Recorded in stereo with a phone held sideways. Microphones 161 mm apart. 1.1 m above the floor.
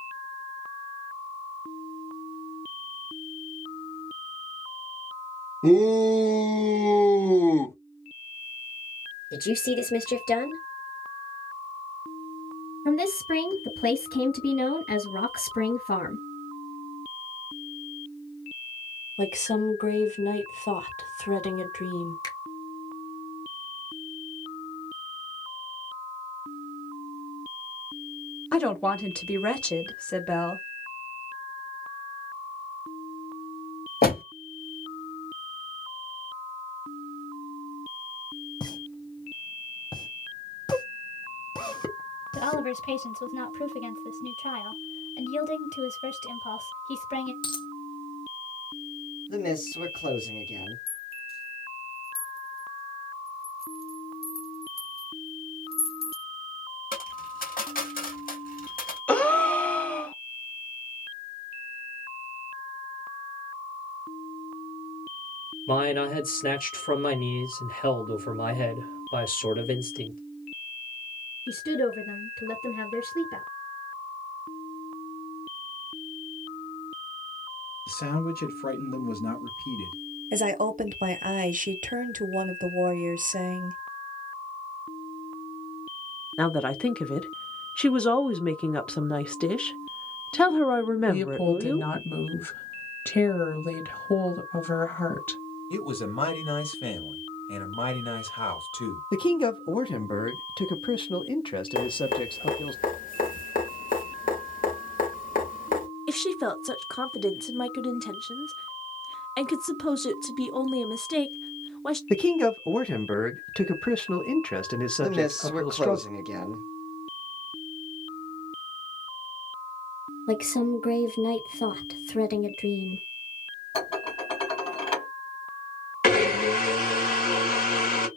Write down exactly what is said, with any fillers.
Ooh! Did you see this mischief done? From this spring, the place came to be known as Rock Spring Farm. Like some grave night thought threading a dream. I don't want him to be wretched, said Belle. But Oliver's patience was not proof against this new trial, and yielding to his first impulse, he sprang in. The mists were closing again. Mine I had snatched from my knees and held over my head by a sort of instinct. He stood over them to let them have their sleep out. The sound which had frightened them was not repeated. As I opened my eyes, she turned to one of the warriors, saying, Now that I think of it, she was always making up some nice dish. Tell her I remember Leopold it, will did you? not move. Terror laid hold of her heart. It was a mighty nice family, and a mighty nice house, too. The King of Ortenburg took a personal interest in his subjects' uphill. If she felt such confidence in my good intentions, and could suppose it to be only a mistake, why sh- The King of Ortenburg took a personal interest in his subjects' uphill. The mists were closing again. Like some grave night thought threading a dream.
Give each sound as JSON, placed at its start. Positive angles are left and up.
{"t": 5.6, "sound": "a shout", "side_deg": 0, "distance_m": 1.2}
{"t": 9.3, "sound": "a woman speaking", "side_deg": 70, "distance_m": 1.4}
{"t": 12.8, "sound": "a woman speaking", "side_deg": 70, "distance_m": 1.7}
{"t": 19.2, "sound": "a woman speaking", "side_deg": 50, "distance_m": 1.4}
{"t": 22.2, "sound": "a finger snap", "side_deg": 25, "distance_m": 1.0}
{"t": 28.5, "sound": "a woman speaking", "side_deg": 5, "distance_m": 0.9}
{"t": 34.0, "sound": "a door slam", "side_deg": 80, "distance_m": 1.6}
{"t": 38.6, "sound": "a pop", "side_deg": 25, "distance_m": 0.7}
{"t": 42.4, "sound": "a woman speaking", "side_deg": 50, "distance_m": 1.2}
{"t": 47.4, "sound": "a dropped coin", "side_deg": 30, "distance_m": 0.6}
{"t": 49.3, "sound": "a man speaking", "side_deg": 65, "distance_m": 1.5}
{"t": 50.9, "sound": "a rattle", "side_deg": 75, "distance_m": 1.5}
{"t": 56.9, "sound": "a dropped coin", "side_deg": 65, "distance_m": 1.4}
{"t": 59.1, "sound": "a gasp", "side_deg": 10, "distance_m": 0.6}
{"t": 65.7, "sound": "a man speaking", "side_deg": 65, "distance_m": 1.3}
{"t": 71.5, "sound": "a woman speaking", "side_deg": 65, "distance_m": 1.6}
{"t": 77.9, "sound": "a man speaking", "side_deg": 80, "distance_m": 1.0}
{"t": 80.3, "sound": "a woman speaking", "side_deg": -55, "distance_m": 0.7}
{"t": 86.4, "sound": "a woman speaking", "side_deg": 5, "distance_m": 0.6}
{"t": 91.1, "sound": "a woman speaking", "side_deg": 15, "distance_m": 1.0}
{"t": 95.7, "sound": "a man speaking", "side_deg": 35, "distance_m": 1.3}
{"t": 99.1, "sound": "a man speaking", "side_deg": 30, "distance_m": 0.7}
{"t": 101.8, "sound": "dripping", "side_deg": 60, "distance_m": 1.2}
{"t": 106.1, "sound": "a woman speaking", "side_deg": 0, "distance_m": 0.7}
{"t": 112.1, "sound": "a man speaking", "side_deg": 5, "distance_m": 0.7}
{"t": 115.0, "sound": "a man speaking", "side_deg": -5, "distance_m": 0.6}
{"t": 120.3, "sound": "a woman speaking", "side_deg": 65, "distance_m": 1.1}
{"t": 123.7, "sound": "dishes clattering", "side_deg": 35, "distance_m": 1.5}
{"t": 126.0, "sound": "a blender", "side_deg": 70, "distance_m": 1.5}